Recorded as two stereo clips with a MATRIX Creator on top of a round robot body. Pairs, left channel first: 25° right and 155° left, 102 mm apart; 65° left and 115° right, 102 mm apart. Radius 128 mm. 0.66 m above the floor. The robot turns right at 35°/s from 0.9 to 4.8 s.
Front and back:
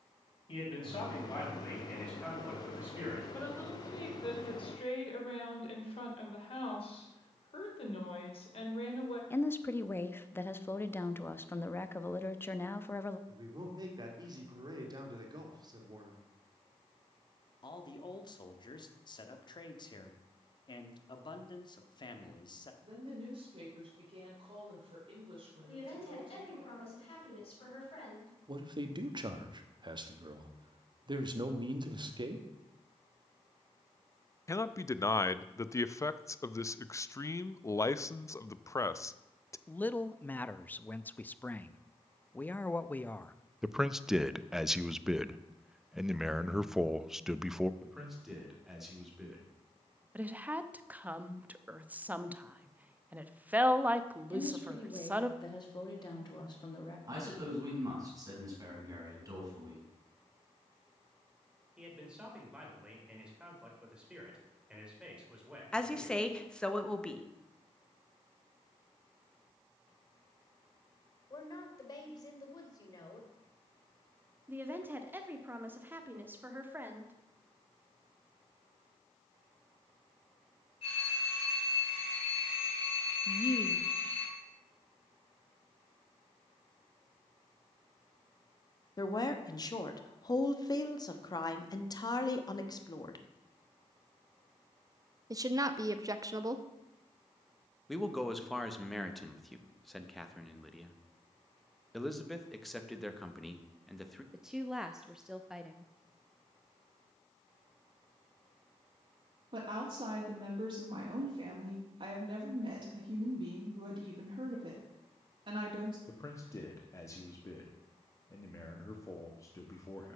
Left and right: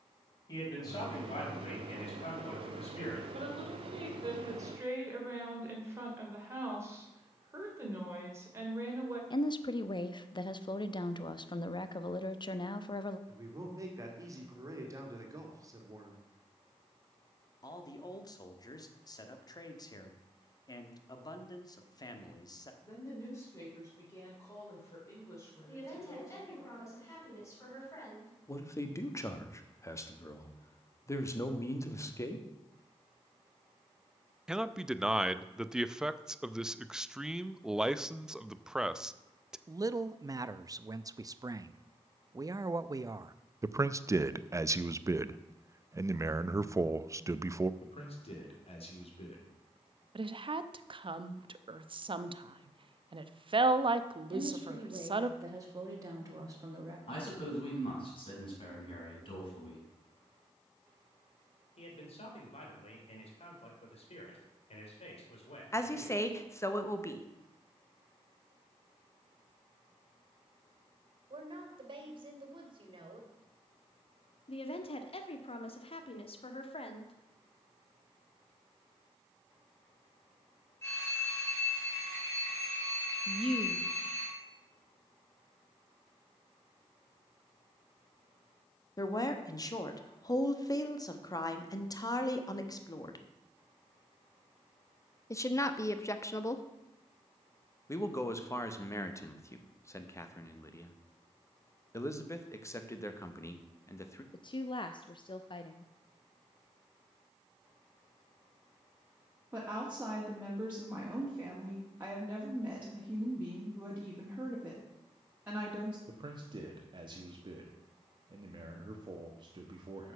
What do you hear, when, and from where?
0.5 s a man speaking: 15° left, 4 m; by 3.2 s 100° left, 4 m
3.3 s a woman speaking: 100° right, 2.5 m; by 9.2 s 45° right, 2.5 m
9.3 s a woman speaking: 40° left, 0.8 m
13.3 s a man speaking: 165° right, 2 m
17.6 s a man speaking: 20° left, 1.3 m
22.8 s a woman speaking: 125° left, 3.5 m
25.6 s a woman speaking: 5° left, 6 m
28.5 s a man speaking: 125° left, 1.3 m
34.5 s a man speaking: 35° right, 0.6 m
39.7 s a man speaking: 85° right, 0.6 m
43.6 s a man speaking: 120° right, 0.5 m
47.8 s a man speaking: 70° left, 3 m
50.1 s a woman speaking: 130° right, 0.8 m
54.3 s a woman speaking: 60° right, 1.8 m
57.1 s a man speaking: 100° left, 5.5 m
61.8 s a man speaking: 75° left, 3.5 m
65.7 s a woman speaking: 50° left, 1.2 m
71.3 s a woman speaking: 70° right, 2.5 m
74.5 s a woman speaking: 90° left, 1.3 m
80.8 s a phone ringing: straight ahead, 4.5 m
83.3 s a woman speaking: 20° right, 1.1 m
89.0 s a woman speaking: 20° left, 1.2 m
95.3 s a woman speaking: 120° left, 1.0 m
97.9 s a man speaking: 65° left, 1.2 m
104.3 s a woman speaking: 75° left, 0.6 m
109.5 s a woman speaking: 175° left, 2 m
116.1 s a man speaking: 80° right, 1.2 m